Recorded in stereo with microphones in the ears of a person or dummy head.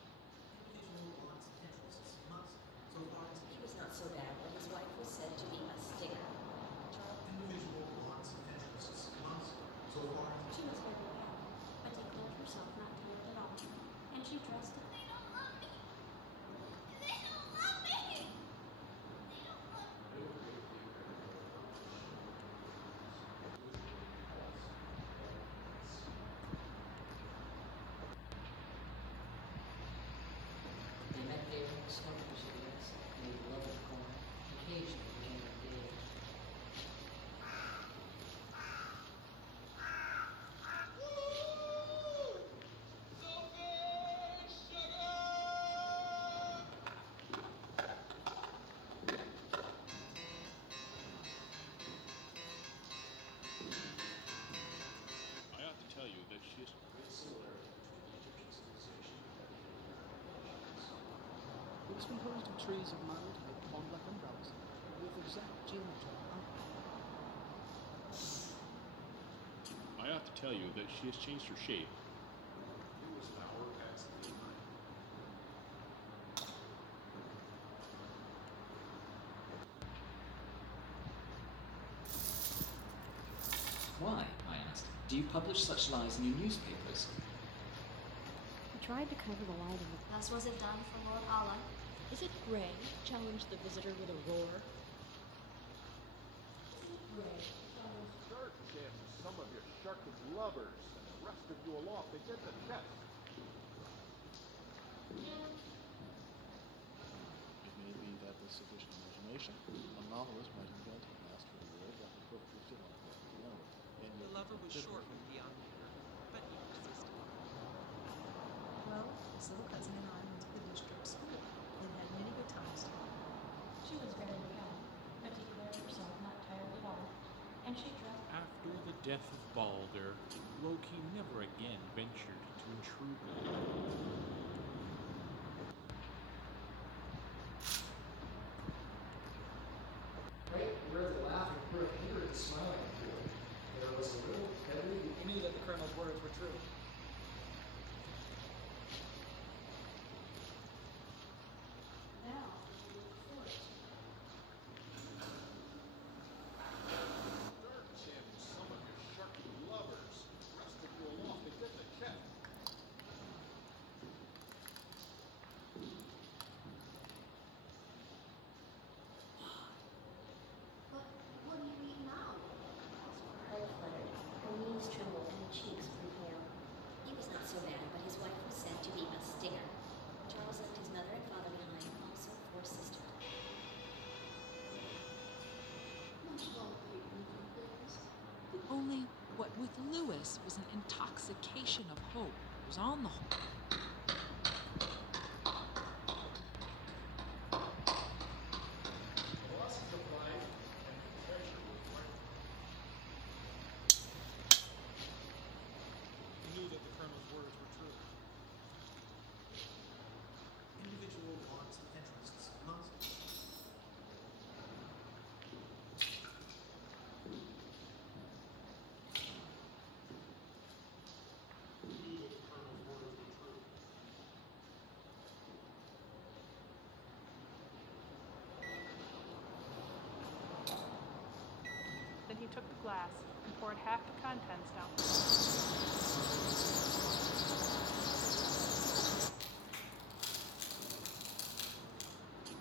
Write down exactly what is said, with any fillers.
He was not so bad that his wife was said to be a stinger. Individual wants, interests, wants, so far. She was very bad, but declared herself not tired at all, and she dressed up. They don't love me! They don't love me! They don't love me! They met there in the smoking cigarettes, made love at the corner, occasionally became engaged. I have to tell you that she is great similarity between the Egyptian civilization and the It was composed of trees of mild height formed like umbrellas with exact geometric outline. I have to tell you that she has changed her shape. It was an hour past midnight. Why, I asked, do you publish such lies in your newspapers? I tried to cover the light of it. Thus was it done for Lord Allah. Is it Gray? Challenged the visitor with a roar. Gray. Start dancing some of your sharkened lovers, and the rest of you aloft against the chest. It may be that with sufficient imagination, a novelist might invent a masterly world that would perfectly fit on the lover. And the lover was short from beyond her, but he persisted. Well, his little cousin and I went to the district school and had many good times together. She was very young, but declared herself not tired at all, and she dressed. After the death of Balder, Loki never again ventured to intrude with her. Right where the laughing were hindered the smiling appeared, there was a little deadly. He knew that the colonel's words were true. Trembled and her cheeks grew pale. He was not so bad, but his wife was said to be a stinger. Charles left his mother and father behind, also four sisters. Only what with Lewis was an intoxication of hope was on the whole. Individual wants and interests must. He knew that the colonel's words were true. Then he took the glass and poured half the contents down.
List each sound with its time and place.
0.5 s a man speaking: 80° left, 8 m; by 3.4 s 75° left (ahead or behind), 5 m
3.5 s a woman speaking: 20° left (ahead or behind), 5 m
7.2 s a man speaking: 85° left, 7 m
10.5 s a woman speaking: 85° left, 3.5 m
14.9 s crying: 40° left (ahead or behind), 1.9 m
20.0 s a man speaking: 85° left, 7.5 m
31.1 s a man speaking: 40° left (ahead or behind), 9 m
37.4 s a bird: 45° left (ahead or behind), 1.0 m
41.0 s a shout: 20° left (ahead or behind), 5 m
46.7 s tapping: 70° right (ahead or behind), 3.5 m
49.9 s a guitar: 5° right (ahead or behind), 2 m
55.5 s a man speaking: 40° left (ahead or behind), 0.8 m
56.9 s a man speaking: 35° right (ahead or behind), 3.5 m
61.9 s a man speaking: 25° right (ahead or behind), 0.9 m
68.1 s breathing: 35° left (ahead or behind), 5 m
70.0 s a man speaking: 40° right (ahead or behind), 0.6 m
73.0 s a man speaking: 75° left (ahead or behind), 3 m
76.4 s breaking glass: 75° right (ahead or behind), 4 m
82.0 s a dropped coin: 60° right (ahead or behind), 1.9 m
84.0 s a man speaking: 40° left (ahead or behind), 3 m
88.7 s a woman speaking: 10° right (ahead or behind), 0.5 m
90.1 s a woman speaking: 75° left (ahead or behind), 2.5 m
92.1 s a woman speaking: 35° right (ahead or behind), 1.0 m
96.7 s a woman speaking: 85° left, 8 m
98.3 s a man speaking: 15° right (ahead or behind), 0.7 m
105.2 s a violin: 20° right (ahead or behind), 7.5 m
107.6 s a man speaking: 30° right (ahead or behind), 1.4 m
114.2 s a woman speaking: 60° right (ahead or behind), 0.7 m
118.8 s a woman speaking: 75° left (ahead or behind), 1.8 m
123.8 s a woman speaking: centre (ahead or behind), 8 m
128.3 s a man speaking: 60° right (ahead or behind), 0.8 m
133.3 s an explosion: 45° left (ahead or behind), 3 m
137.6 s tearing paper: 65° right (ahead or behind), 1.3 m
140.5 s a man speaking: 90° left, 6.5 m
145.2 s a man speaking: 10° right (ahead or behind), 2.5 m
152.1 s a woman speaking: 40° left (ahead or behind), 6 m
154.9 s a sliding door: 65° right (ahead or behind), 0.8 m
157.6 s a man speaking: 60° left (ahead or behind), 3 m
162.4 s crushing: 15° right (ahead or behind), 1.0 m
169.3 s whispering: 55° right (ahead or behind), 2.5 m
170.9 s a woman speaking: 90° right, 3 m
173.3 s a woman speaking: 10° left (ahead or behind), 7.5 m
177.1 s a woman speaking: 40° right (ahead or behind), 4.5 m
183.2 s a violin: 50° left (ahead or behind), 1.8 m
186.2 s a woman speaking: 25° left (ahead or behind), 3.5 m
188.7 s a woman speaking: 20° left (ahead or behind), 0.5 m
193.3 s a clap: 20° right (ahead or behind), 4.5 m
199.4 s a man speaking: 70° left (ahead or behind), 6 m
203.9 s a crack: 55° right (ahead or behind), 0.5 m
206.4 s a man speaking: 55° right (ahead or behind), 1.2 m
210.8 s a man speaking: 70° left (ahead or behind), 3.5 m
213.0 s cutlery clinking: 20° left (ahead or behind), 8.5 m
216.0 s a splash: 20° left (ahead or behind), 2 m
221.9 s a man speaking: 15° left (ahead or behind), 8.5 m
228.6 s a microwave: 45° right (ahead or behind), 3.5 m
232.3 s a woman speaking: 5° left (ahead or behind), 0.8 m
235.0 s a bird: 20° left (ahead or behind), 0.9 m
239.4 s a crack: 70° left (ahead or behind), 4 m